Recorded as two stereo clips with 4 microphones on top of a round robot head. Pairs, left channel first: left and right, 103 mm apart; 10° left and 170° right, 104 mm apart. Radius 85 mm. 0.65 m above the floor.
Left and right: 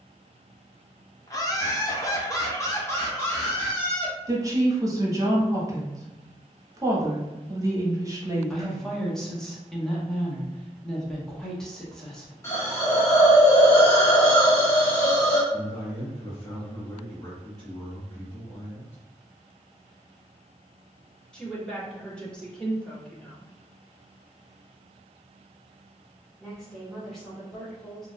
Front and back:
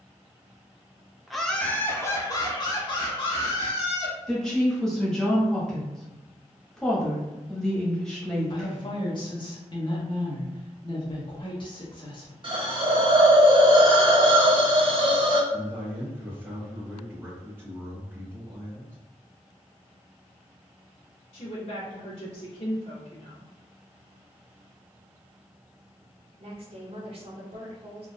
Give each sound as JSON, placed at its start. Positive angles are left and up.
{"t": 1.3, "sound": "laughter", "azimuth_deg": 100, "distance_m": 1.0}
{"t": 4.3, "sound": "a woman speaking", "azimuth_deg": -70, "distance_m": 1.1}
{"t": 8.5, "sound": "a woman speaking", "azimuth_deg": 5, "distance_m": 1.2}
{"t": 12.4, "sound": "a hiss", "azimuth_deg": 155, "distance_m": 1.1}
{"t": 15.5, "sound": "a man speaking", "azimuth_deg": 135, "distance_m": 1.1}
{"t": 21.3, "sound": "a woman speaking", "azimuth_deg": 10, "distance_m": 1.9}
{"t": 26.4, "sound": "a woman speaking", "azimuth_deg": 175, "distance_m": 1.4}